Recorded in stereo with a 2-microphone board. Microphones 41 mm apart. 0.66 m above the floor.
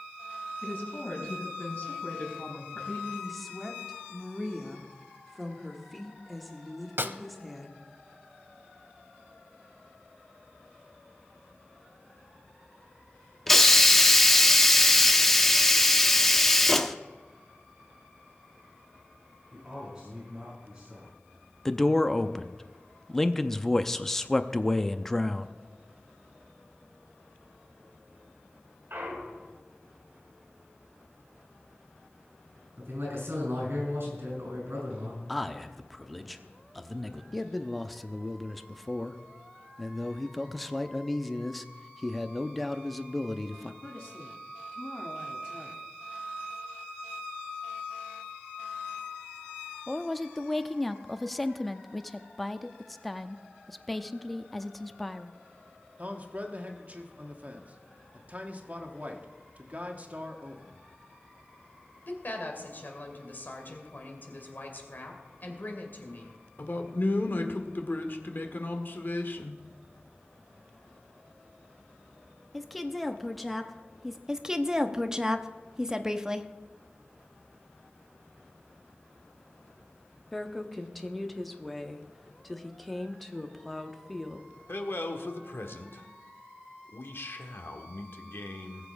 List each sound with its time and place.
0.6 s a woman speaking: 50° left (ahead or behind), 4 m
3.1 s a woman speaking: centre (ahead or behind), 1.7 m
7.0 s a snare drum: 60° right (ahead or behind), 0.7 m
13.5 s a hiss: 10° left (ahead or behind), 0.6 m
19.5 s a man speaking: 15° right (ahead or behind), 6 m
21.6 s a man speaking: 10° left (ahead or behind), 0.6 m
28.9 s a clunk: 60° right (ahead or behind), 3 m
32.8 s a man speaking: 70° right (ahead or behind), 7 m
35.3 s a man speaking: centre (ahead or behind), 0.9 m
37.3 s a man speaking: centre (ahead or behind), 0.7 m
43.8 s a woman speaking: 40° left (ahead or behind), 1.5 m
49.9 s a woman speaking: centre (ahead or behind), 0.6 m
56.0 s a man speaking: 40° right (ahead or behind), 1.4 m
62.1 s a woman speaking: 50° left (ahead or behind), 2.5 m
66.6 s a man speaking: 55° left (ahead or behind), 1.4 m
72.5 s a woman speaking: centre (ahead or behind), 0.7 m
74.3 s a woman speaking: 15° right (ahead or behind), 0.7 m
80.3 s a woman speaking: 5° left (ahead or behind), 1.0 m
84.7 s a man speaking: 65° left (ahead or behind), 1.5 m